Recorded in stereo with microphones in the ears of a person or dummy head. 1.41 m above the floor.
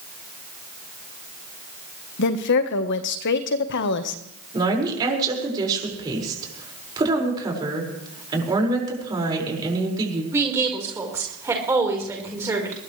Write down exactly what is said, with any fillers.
Then Ferko went straight to the palace. Line the edge of the dish with paste, put on the cover, and ornament the pie in any of the... Green Gables folks had always been conservative.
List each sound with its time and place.
2.2 s a woman speaking: 60° left (ahead or behind), 1.3 m
4.5 s a woman speaking: 20° right (ahead or behind), 5.5 m
10.3 s a woman speaking: 15° right (ahead or behind), 4.5 m